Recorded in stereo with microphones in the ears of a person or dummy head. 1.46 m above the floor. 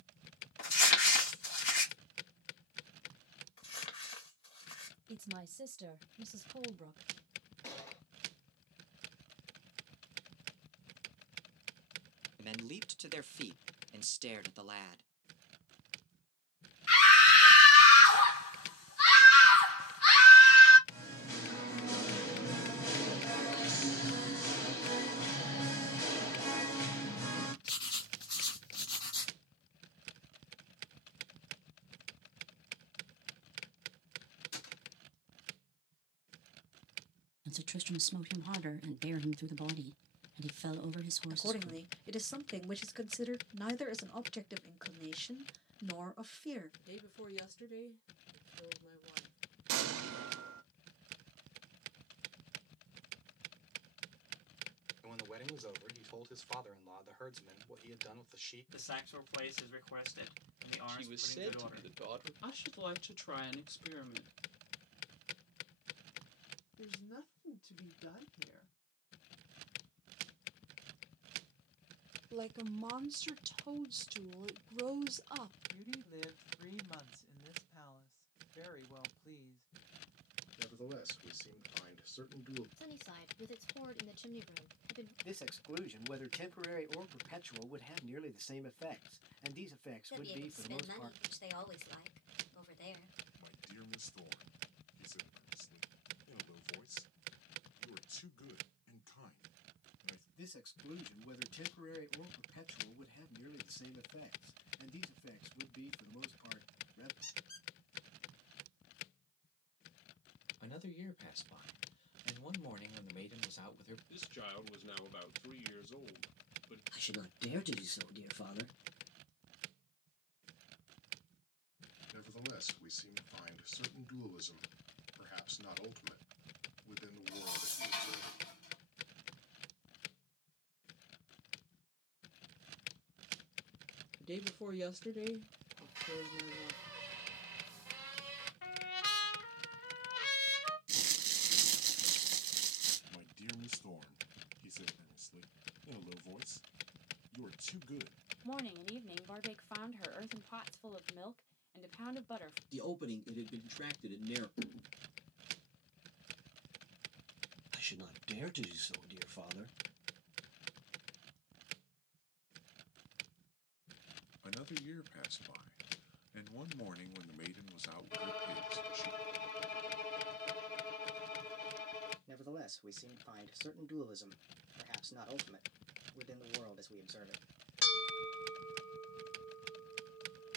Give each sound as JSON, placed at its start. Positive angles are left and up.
{"t": 0.6, "sound": "crumpling", "side_deg": 70, "distance_m": 1.5}
{"t": 3.6, "sound": "crumpling", "side_deg": 20, "distance_m": 0.5}
{"t": 5.1, "sound": "a woman speaking", "side_deg": -35, "distance_m": 0.9}
{"t": 7.6, "sound": "a gunshot", "side_deg": 20, "distance_m": 1.0}
{"t": 12.4, "sound": "a man speaking", "side_deg": -35, "distance_m": 0.5}
{"t": 16.9, "sound": "a scream", "side_deg": 80, "distance_m": 1.3}
{"t": 20.9, "sound": "singing", "side_deg": 25, "distance_m": 1.3}
{"t": 27.6, "sound": "writing", "side_deg": 30, "distance_m": 0.8}
{"t": 34.5, "sound": "a gunshot", "side_deg": 60, "distance_m": 1.6}
{"t": 37.5, "sound": "a woman speaking", "side_deg": -50, "distance_m": 0.8}
{"t": 41.3, "sound": "a woman speaking", "side_deg": 10, "distance_m": 0.8}
{"t": 46.8, "sound": "a woman speaking", "side_deg": 60, "distance_m": 1.3}
{"t": 49.7, "sound": "an explosion", "side_deg": -75, "distance_m": 0.6}
{"t": 55.0, "sound": "a man speaking", "side_deg": 5, "distance_m": 1.2}
{"t": 58.7, "sound": "a man speaking", "side_deg": 85, "distance_m": 1.2}
{"t": 60.9, "sound": "a man speaking", "side_deg": -40, "distance_m": 0.7}
{"t": 62.4, "sound": "a woman speaking", "side_deg": 60, "distance_m": 1.5}
{"t": 66.8, "sound": "a woman speaking", "side_deg": 85, "distance_m": 1.0}
{"t": 72.3, "sound": "a woman speaking", "side_deg": -20, "distance_m": 0.7}
{"t": 75.7, "sound": "a woman speaking", "side_deg": 10, "distance_m": 0.6}
{"t": 80.6, "sound": "a man speaking", "side_deg": 20, "distance_m": 1.2}
{"t": 82.8, "sound": "a woman speaking", "side_deg": 50, "distance_m": 0.6}
{"t": 85.2, "sound": "a man speaking", "side_deg": 0, "distance_m": 0.6}
{"t": 90.1, "sound": "a woman speaking", "side_deg": 55, "distance_m": 1.8}
{"t": 93.4, "sound": "a man speaking", "side_deg": 65, "distance_m": 0.9}
{"t": 100.4, "sound": "a man speaking", "side_deg": 75, "distance_m": 1.6}
{"t": 107.2, "sound": "a squeak", "side_deg": 55, "distance_m": 2.0}
{"t": 110.6, "sound": "a man speaking", "side_deg": 40, "distance_m": 1.4}
{"t": 114.1, "sound": "a man speaking", "side_deg": 45, "distance_m": 0.9}
{"t": 116.9, "sound": "a man speaking", "side_deg": 60, "distance_m": 0.9}
{"t": 122.1, "sound": "a man speaking", "side_deg": 75, "distance_m": 1.7}
{"t": 127.3, "sound": "dishes clattering", "side_deg": 60, "distance_m": 2.0}
{"t": 134.2, "sound": "a woman speaking", "side_deg": 0, "distance_m": 0.5}
{"t": 135.7, "sound": "a squeak", "side_deg": -10, "distance_m": 1.0}
{"t": 138.6, "sound": "a trumpet", "side_deg": 60, "distance_m": 1.9}
{"t": 140.9, "sound": "crumpling", "side_deg": -45, "distance_m": 0.9}
{"t": 143.1, "sound": "a man speaking", "side_deg": 35, "distance_m": 0.7}
{"t": 148.4, "sound": "a woman speaking", "side_deg": 5, "distance_m": 0.5}
{"t": 152.7, "sound": "a man speaking", "side_deg": 60, "distance_m": 2.0}
{"t": 154.6, "sound": "a thud", "side_deg": 60, "distance_m": 1.9}
{"t": 157.7, "sound": "a man speaking", "side_deg": -10, "distance_m": 1.4}
{"t": 164.4, "sound": "a man speaking", "side_deg": 60, "distance_m": 0.7}
{"t": 168.1, "sound": "a violin", "side_deg": 50, "distance_m": 1.4}
{"t": 172.3, "sound": "a man speaking", "side_deg": -15, "distance_m": 0.7}
{"t": 177.8, "sound": "a bell", "side_deg": 65, "distance_m": 1.8}